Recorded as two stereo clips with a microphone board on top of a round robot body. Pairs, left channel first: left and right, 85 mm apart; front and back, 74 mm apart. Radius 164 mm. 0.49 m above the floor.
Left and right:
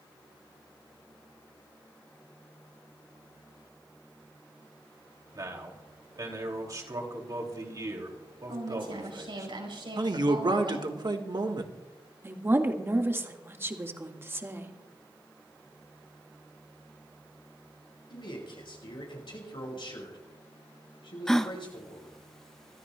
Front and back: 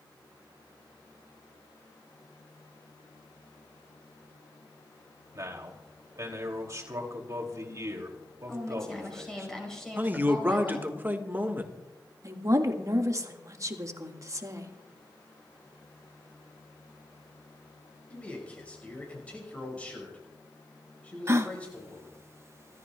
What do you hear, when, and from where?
5.3 s a man speaking: 135° right, 3 m
8.5 s a woman speaking: 80° right, 5.5 m
10.0 s a man speaking: 120° right, 1.7 m
12.2 s a woman speaking: 150° right, 1.8 m
18.1 s a man speaking: 70° left, 5.5 m
21.3 s a gasp: 170° left, 1.1 m